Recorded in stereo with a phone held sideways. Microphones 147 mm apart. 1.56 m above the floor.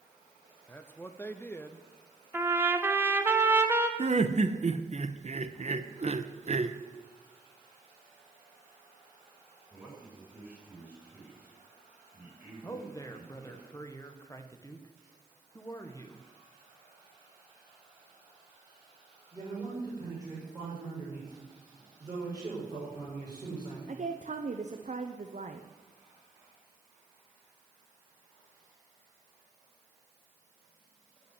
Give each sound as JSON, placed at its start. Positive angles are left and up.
{"t": 0.7, "sound": "a man speaking", "side_deg": 15, "distance_m": 0.7}
{"t": 2.3, "sound": "a trumpet", "side_deg": -15, "distance_m": 1.2}
{"t": 4.0, "sound": "laughter", "side_deg": -50, "distance_m": 0.9}
{"t": 9.7, "sound": "a man speaking", "side_deg": -15, "distance_m": 8.0}
{"t": 12.6, "sound": "a man speaking", "side_deg": 20, "distance_m": 1.2}
{"t": 19.3, "sound": "a man speaking", "side_deg": -25, "distance_m": 6.0}
{"t": 23.9, "sound": "a woman speaking", "side_deg": -55, "distance_m": 0.9}